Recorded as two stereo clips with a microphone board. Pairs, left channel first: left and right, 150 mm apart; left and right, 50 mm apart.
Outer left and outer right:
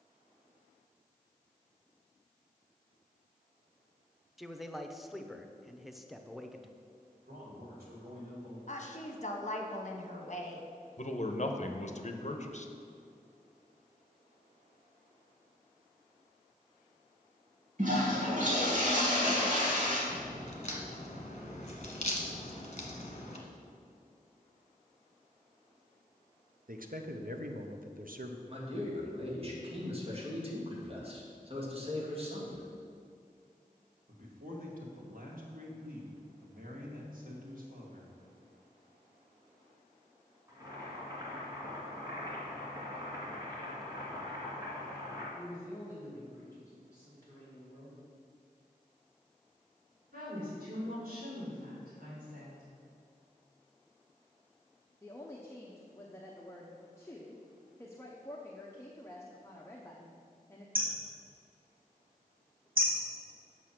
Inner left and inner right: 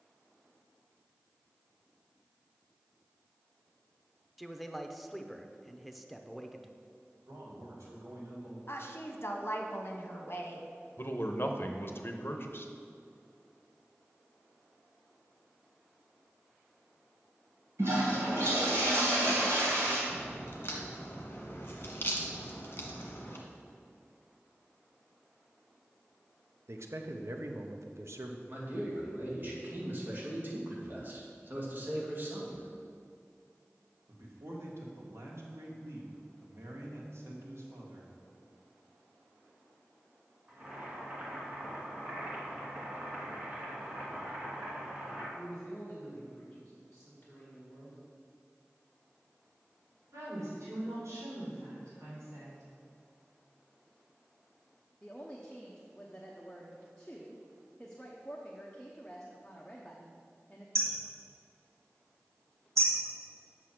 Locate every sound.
4.4 s a man speaking: centre (ahead or behind), 0.8 m
7.3 s a man speaking: 90° right, 3.5 m
8.7 s a woman speaking: 50° left (ahead or behind), 1.2 m
11.0 s a man speaking: 50° left (ahead or behind), 0.8 m
17.8 s a toilet flushing: 60° right (ahead or behind), 3.5 m
20.1 s a crack: 45° left (ahead or behind), 1.5 m
26.7 s a man speaking: 70° right (ahead or behind), 0.9 m
28.5 s a man speaking: 40° right (ahead or behind), 2.5 m
34.1 s a man speaking: 65° right (ahead or behind), 1.9 m
40.5 s boiling: 25° right (ahead or behind), 2.5 m
45.4 s a man speaking: 20° left (ahead or behind), 2 m
50.1 s a woman speaking: 85° right, 3.5 m
55.0 s a woman speaking: 15° left (ahead or behind), 0.9 m
60.8 s hammering: 70° right (ahead or behind), 1.7 m